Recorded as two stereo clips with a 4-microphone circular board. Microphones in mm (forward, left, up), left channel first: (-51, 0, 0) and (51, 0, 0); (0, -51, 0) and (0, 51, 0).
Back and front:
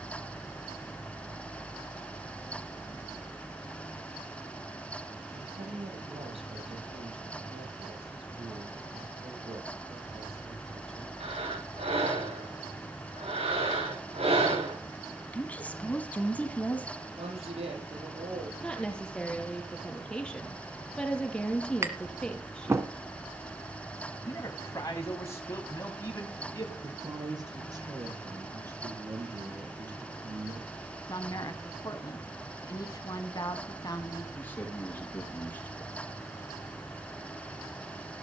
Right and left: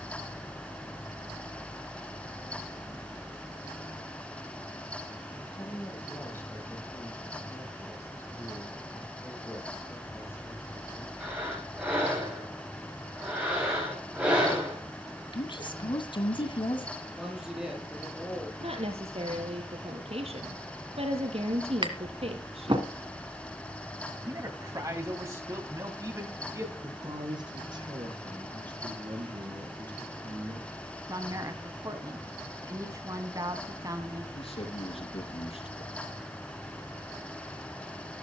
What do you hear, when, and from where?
5.3 s a woman speaking: 20° right, 6.5 m
11.2 s breathing: 10° left, 8 m
15.3 s a woman speaking: 105° right, 1.7 m
17.0 s a man speaking: 5° left, 7.5 m
18.6 s a woman speaking: 100° left, 5 m
21.8 s tapping: 60° left, 1.9 m
24.3 s a man speaking: 130° left, 2 m
26.8 s a man speaking: 50° left, 6.5 m
31.1 s a woman speaking: 135° left, 2 m
34.4 s a man speaking: 105° right, 6 m